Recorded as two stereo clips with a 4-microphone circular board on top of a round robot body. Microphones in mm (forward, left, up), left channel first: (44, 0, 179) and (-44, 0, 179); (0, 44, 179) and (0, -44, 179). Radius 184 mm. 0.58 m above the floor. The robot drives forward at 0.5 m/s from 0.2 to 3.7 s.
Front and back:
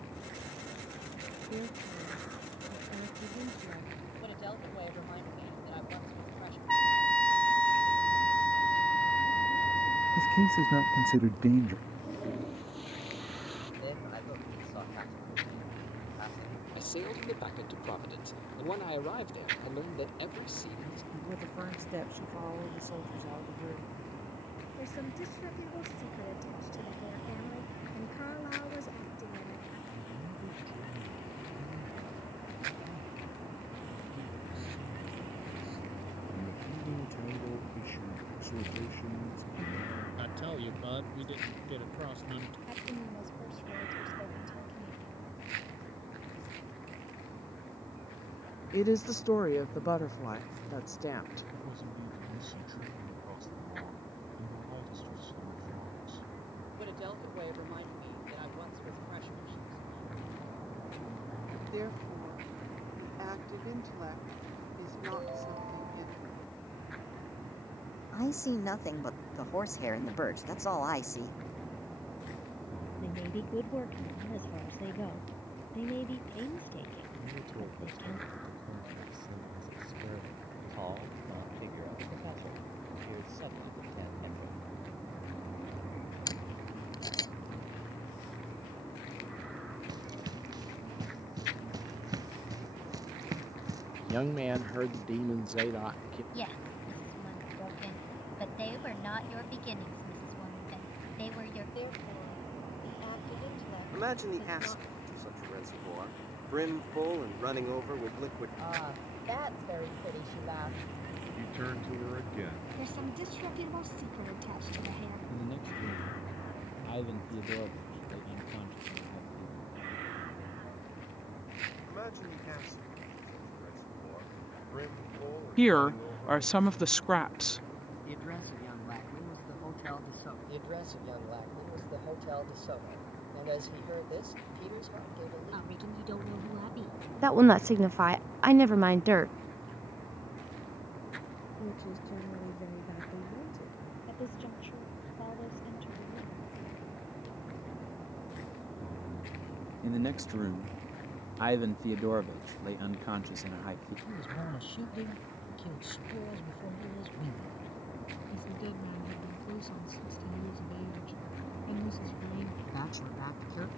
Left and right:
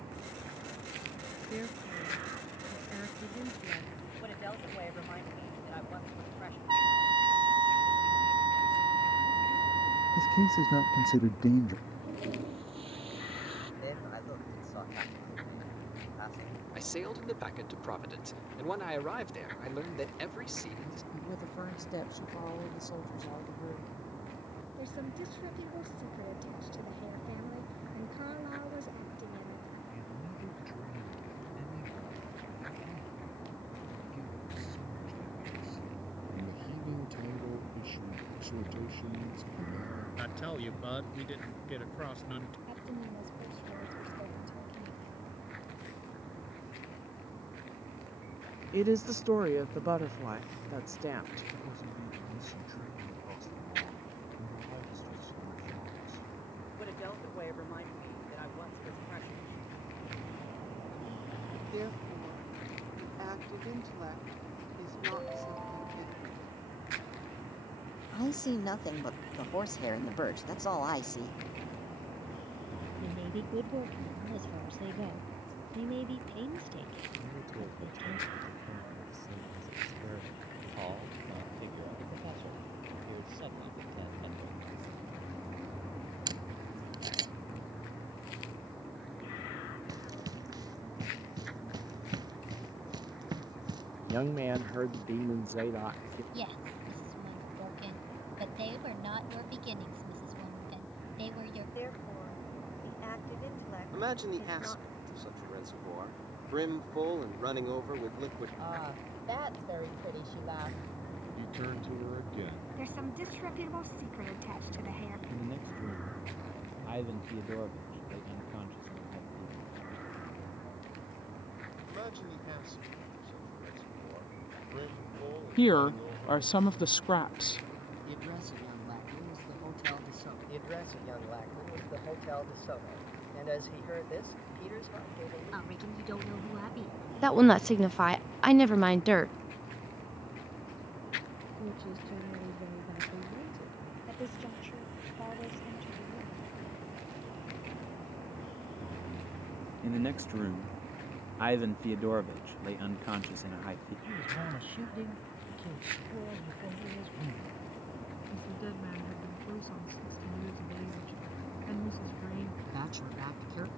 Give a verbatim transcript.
Therefore, the character intellect. What a delicate way of reminding me that I once was precious. His case is not considered dangerous. Then I looked and saw Captain Coolidge passing. I sailed in the back into Providence, and when I arrived there, I learned that every sea... With a firm step, she followed the soldiers out of the room. There's some disreputable secret attached to the Hare family, and Carlisle was acting in it. And the heating tangle issued exhortations. I tell you, Bud, we didn't get across none. Captain Nemo's first words were spoken to him. It is the story of the butterfly that's stamped. It was indeed a messy tripping across the lawn, and the lightest with summer flowers. What a delicate way of reminding me that I once was precious. Therefore, the active intellect is not something hidden. I see nothing but the horsehair in the birch. That's all I see. They may be good workmen as far as they go. They may be painstaking, but they tend to determine if Simmons' experiment. Tall, gaunt figure of the professor appeared suddenly to Ted Edward. The young man heard the demon Zadok kick. Yes, Missus Worthington, but they were not your beginnings, Missus Worthington. They were your... Therefore, the active intellect... Imagine the aspect not... of such a reservoir, brim full and running over with liquid... Ah, that's very pretty, she laughed. He turned to her again. There's some disreputable secret attached to the Hare. In the next room, Ivan Fyodorovich lay unconscious in a hospital. Imagine the aspect of such a reservoir, brim full and Here running over are some of the scraps. The address of young Lackman was the Hotel de Soto. The address of young Lackman was the Hotel de Soto. And as he heard this, Peter's heart gave a leap. I reckon you don't know who I be. That will not signify. I never mind dirt. Which is generally very badly wanted. At this juncture, Carlos entered the room. In the next room, Ivan Fyodorovich lay unconscious in a high fever. He was born a shoot deer and killed squirrels before he was one year old. Mister Deadman had been close on sixty years of age, and Missus Green, bachelor back to care.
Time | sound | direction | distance
1.5 | a woman speaking | straight behind | ?
4.2 | a woman speaking | 20° left | ?
6.7 | a trumpet | 80° right | ?
10.2 | a man speaking | 125° left | ?
11.9 | a toilet flushing | 90° right | ?
13.8 | a man speaking | 35° left | ?
16.7 | a man speaking | 5° left | ?
21.1 | a woman speaking | 120° left | ?
24.8 | a woman speaking | 55° right | ?
29.9 | a man speaking | 175° right | ?
36.3 | a man speaking | 65° right | ?
40.2 | a man speaking | 170° left | ?
42.7 | a woman speaking | 95° right | ?
48.7 | a woman speaking | 45° right | ?
51.5 | a man speaking | 145° right | ?
56.8 | a woman speaking | 155° left | ?
61.7 | a woman speaking | 135° right | ?
65.1 | a ringtone | 175° right | ?
68.1 | a man speaking | 50° left | ?
73.0 | a woman speaking | 70° right | ?
77.2 | a man speaking | 145° right | ?
80.6 | a man speaking | 125° right | ?
86.3 | a camera shutter | 50° right | ?
89.9 | running footsteps | 140° right | ?
94.0 | a man speaking | 115° right | ?
96.3 | a woman speaking | 75° right | ?
101.8 | a woman speaking | 25° left | ?
103.9 | a man speaking | 125° right | ?
108.6 | a woman speaking | 130° right | ?
111.4 | a man speaking | 105° right | ?
112.8 | a woman speaking | 160° right | ?
115.3 | a man speaking | 20° right | ?
121.9 | a man speaking | 60° right | ?
125.6 | a woman speaking | 80° left | ?
128.1 | a man speaking | 75° right | ?
130.5 | a man speaking | 165° left | ?
135.5 | a woman speaking | 175° right | ?
137.2 | a woman speaking | 170° left | ?
141.6 | a woman speaking | 55° right | ?
144.1 | a woman speaking | 5° right | ?
149.8 | a man speaking | 145° right | ?
154.1 | a man speaking | 15° right | ?
158.3 | a woman speaking | 15° left | ?
162.7 | a woman speaking | 50° right | ?